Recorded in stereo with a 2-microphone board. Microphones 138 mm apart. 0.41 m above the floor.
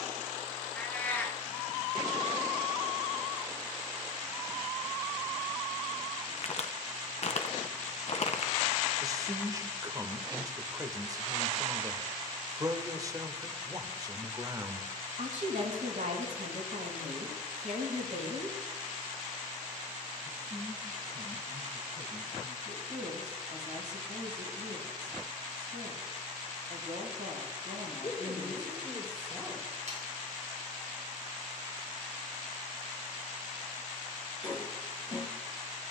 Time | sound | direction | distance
0.8 | a cat meowing | 10° left (ahead or behind) | 1.9 m
6.4 | a crack | 50° left (ahead or behind) | 0.9 m
9.0 | a man speaking | 25° right (ahead or behind) | 1.0 m
15.2 | a woman speaking | 65° right (ahead or behind) | 3.5 m
20.2 | a man speaking | 40° right (ahead or behind) | 2 m
22.6 | a woman speaking | 55° right (ahead or behind) | 5 m
28.0 | a woman speaking | 25° left (ahead or behind) | 4.5 m
29.9 | sawing | 55° right (ahead or behind) | 4.5 m
34.4 | a toilet flushing | 35° left (ahead or behind) | 5.5 m